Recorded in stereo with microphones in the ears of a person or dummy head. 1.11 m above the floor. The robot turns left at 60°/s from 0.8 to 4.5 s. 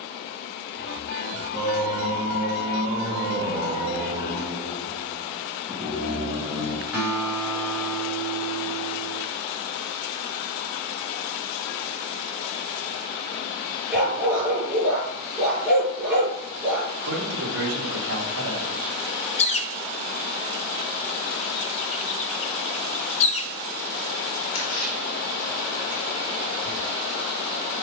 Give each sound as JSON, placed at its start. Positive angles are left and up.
{"t": 1.5, "sound": "singing", "azimuth_deg": -5, "distance_m": 3.5}
{"t": 6.9, "sound": "a guitar", "side_deg": -5, "distance_m": 4.5}
{"t": 13.9, "sound": "a dog barking", "side_deg": 0, "distance_m": 4.5}
{"t": 17.0, "sound": "a man speaking", "side_deg": -80, "distance_m": 2.0}
{"t": 19.4, "sound": "a bird", "side_deg": 30, "distance_m": 0.6}
{"t": 24.5, "sound": "a splash", "side_deg": 75, "distance_m": 2.5}